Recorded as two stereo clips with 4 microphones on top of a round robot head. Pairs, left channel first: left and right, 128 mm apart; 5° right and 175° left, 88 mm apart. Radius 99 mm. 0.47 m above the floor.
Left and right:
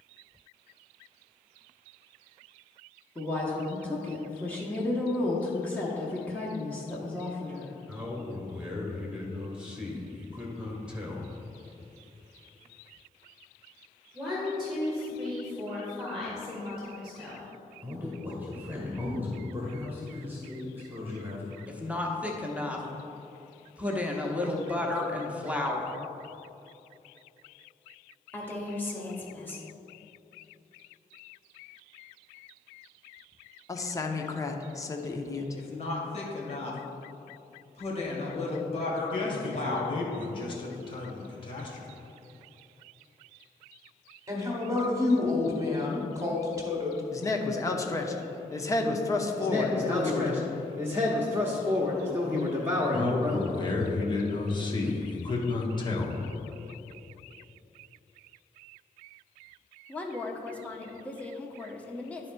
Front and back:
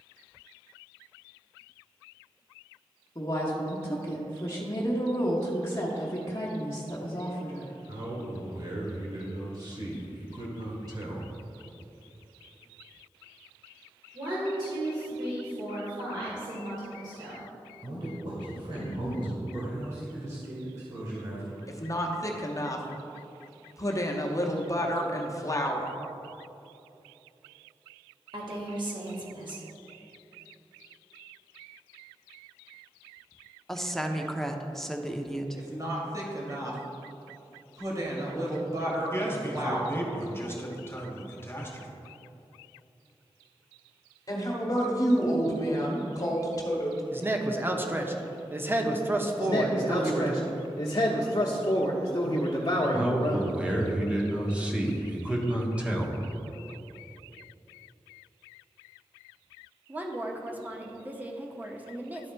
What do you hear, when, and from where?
3.1 s a woman speaking: 20° left, 1.1 m
7.9 s a man speaking: 170° right, 2 m
14.1 s a woman speaking: straight behind, 2.5 m
17.8 s a man speaking: 165° right, 1.8 m
19.4 s a man speaking: 160° right, 1.6 m
21.7 s a woman speaking: 15° right, 1.0 m
28.3 s a woman speaking: 165° left, 1.9 m
33.7 s a woman speaking: 75° left, 0.7 m
35.6 s a woman speaking: 125° left, 2 m
39.1 s a man speaking: 50° left, 1.7 m
44.3 s a woman speaking: 35° right, 1.4 m
47.1 s a man speaking: 135° left, 0.9 m
49.4 s a man speaking: 30° right, 1.0 m
52.9 s a man speaking: 105° left, 1.4 m
59.9 s a woman speaking: 150° left, 0.9 m